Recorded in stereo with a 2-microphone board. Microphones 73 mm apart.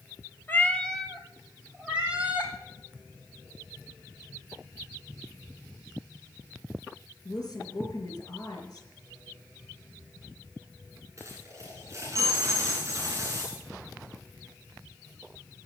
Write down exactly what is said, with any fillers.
Wilson opened his eyes.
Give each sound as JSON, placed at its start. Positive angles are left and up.
{"t": 0.5, "sound": "a cat meowing", "side_deg": 30, "distance_m": 0.9}
{"t": 7.2, "sound": "a woman speaking", "side_deg": 60, "distance_m": 5.0}
{"t": 11.2, "sound": "a dropped coin", "side_deg": -40, "distance_m": 7.5}